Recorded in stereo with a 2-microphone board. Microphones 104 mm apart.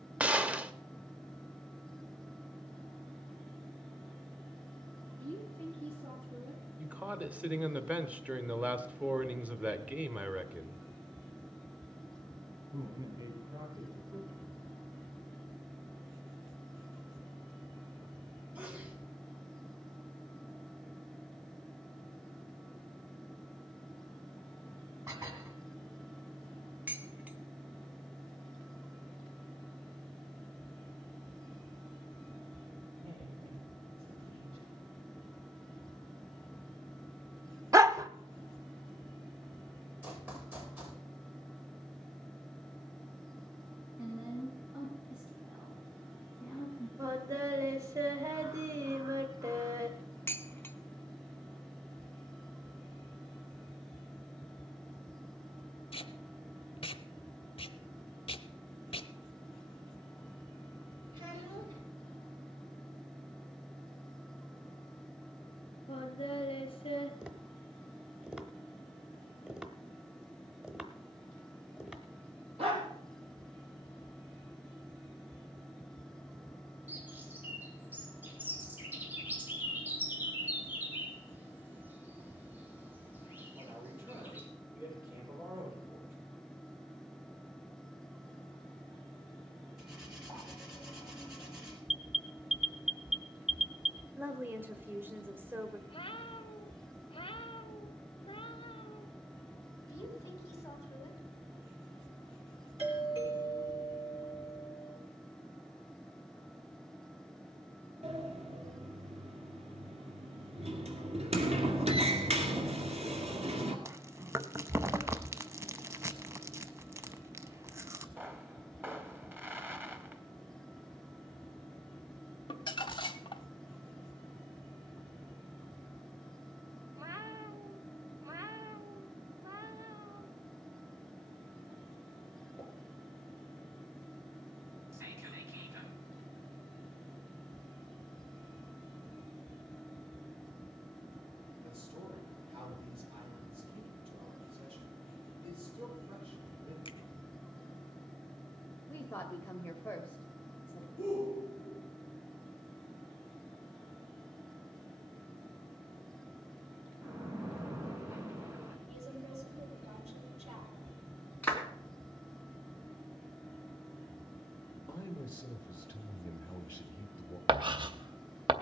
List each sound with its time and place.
0.2 s a gunshot: 15° right (ahead or behind), 0.6 m
5.1 s a woman speaking: 60° right (ahead or behind), 7.5 m
6.8 s a man speaking: 15° right (ahead or behind), 0.9 m
12.7 s a man speaking: 40° right (ahead or behind), 3 m
18.6 s a sneeze: 15° right (ahead or behind), 2 m
25.1 s dishes clattering: 35° right (ahead or behind), 1.5 m
26.9 s dishes clattering: 15° right (ahead or behind), 0.7 m
33.0 s a woman speaking: 60° right (ahead or behind), 3.5 m
37.7 s a dog barking: 35° right (ahead or behind), 0.6 m
40.0 s running footsteps: 20° right (ahead or behind), 7 m
44.0 s a woman speaking: 5° right (ahead or behind), 3.5 m
47.0 s singing: 30° right (ahead or behind), 1.5 m
50.3 s dishes clattering: 20° left (ahead or behind), 0.5 m
55.9 s tape being pulled: 60° left (ahead or behind), 0.6 m
61.1 s a child speaking: 50° right (ahead or behind), 6 m
65.9 s singing: 60° left (ahead or behind), 2.5 m
67.2 s tapping: 10° right (ahead or behind), 1.0 m
72.6 s a dog barking: 65° right (ahead or behind), 3.5 m
76.9 s a bird: 15° right (ahead or behind), 2.5 m
83.6 s a man speaking: 25° right (ahead or behind), 8.5 m
89.8 s cutlery clinking: 5° right (ahead or behind), 3.5 m
91.9 s an alarm: 10° right (ahead or behind), 0.6 m
94.2 s a woman speaking: 20° right (ahead or behind), 1.0 m
95.9 s a cat meowing: 60° left (ahead or behind), 0.8 m
99.8 s a woman speaking: 30° left (ahead or behind), 3 m
102.8 s a doorbell: 80° right, 6 m
108.0 s a sliding door: 80° right, 1.7 m
113.8 s chewing: 25° right (ahead or behind), 0.6 m
118.2 s a pop: 20° right (ahead or behind), 0.8 m
122.5 s crumpling: 50° left (ahead or behind), 0.8 m
126.9 s a cat meowing: 35° right (ahead or behind), 0.6 m
132.6 s a pop: 5° right (ahead or behind), 3 m
134.9 s whispering: 25° right (ahead or behind), 2.5 m
141.6 s a man speaking: 60° right (ahead or behind), 8 m
146.8 s a finger snap: 55° left (ahead or behind), 1.3 m
148.9 s a woman speaking: 20° left (ahead or behind), 1.1 m
151.0 s a shout: 20° right (ahead or behind), 5.5 m
157.0 s a splash: 20° right (ahead or behind), 1.7 m
158.9 s a woman speaking: 80° right, 6.5 m
161.4 s a clap: 15° left (ahead or behind), 2.5 m
164.9 s a man speaking: 20° left (ahead or behind), 1.2 m
167.5 s writing: 50° right (ahead or behind), 0.6 m